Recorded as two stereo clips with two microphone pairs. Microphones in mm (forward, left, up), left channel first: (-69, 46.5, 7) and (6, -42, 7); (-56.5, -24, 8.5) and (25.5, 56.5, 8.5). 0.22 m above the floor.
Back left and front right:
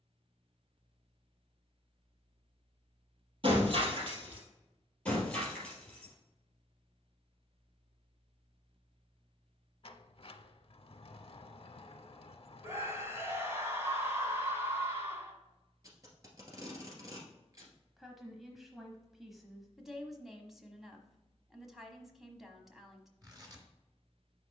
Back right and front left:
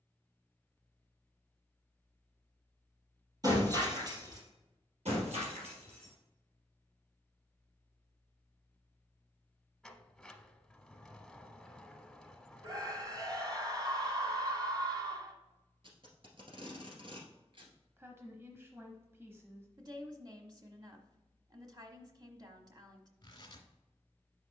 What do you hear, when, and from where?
3.4 s breaking glass: 10° right, 3 m
5.0 s breaking glass: 50° left, 3 m
9.8 s a sliding door: 140° left, 0.6 m
12.6 s a scream: 10° left, 1.4 m
15.8 s tape being pulled: 10° left, 2.0 m
18.0 s a woman speaking: 40° left, 1.0 m
19.8 s a woman speaking: 40° left, 1.2 m
23.2 s tearing paper: 90° right, 1.7 m